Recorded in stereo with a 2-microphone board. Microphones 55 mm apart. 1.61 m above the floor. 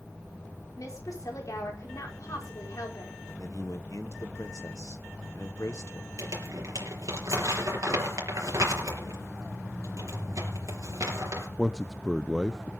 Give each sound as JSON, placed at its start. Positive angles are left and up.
{"t": 0.8, "sound": "a woman speaking", "side_deg": 70, "distance_m": 5.0}
{"t": 3.4, "sound": "a man speaking", "side_deg": 60, "distance_m": 1.2}
{"t": 6.2, "sound": "crumpling", "side_deg": -65, "distance_m": 5.0}
{"t": 11.6, "sound": "a man speaking", "side_deg": 0, "distance_m": 0.6}